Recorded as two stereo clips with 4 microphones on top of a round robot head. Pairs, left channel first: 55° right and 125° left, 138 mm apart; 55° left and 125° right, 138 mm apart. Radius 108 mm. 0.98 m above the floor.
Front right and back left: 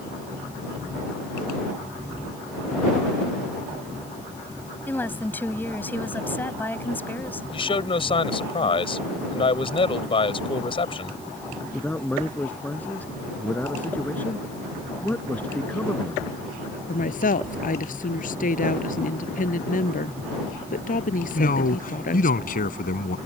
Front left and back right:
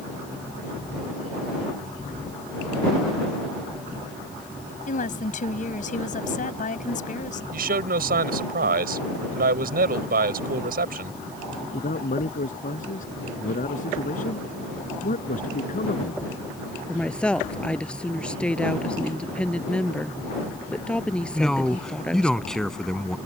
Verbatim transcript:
In less than two years, he was upset by a conspiracy. He showed no sign of surprise, and I was nettled by his cool reception. Without money for his classes? Without a situation? What was to become of him? For myself, I'd have sooner stayed out as an independent member. But Daubeny said no, that he thought I was... No, you don't care for them more.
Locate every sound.
4.9 s a woman speaking: 20° left
7.5 s a man speaking: 110° right
11.7 s a man speaking: 25° left
16.9 s a woman speaking: 30° right
21.4 s a man speaking: 30° right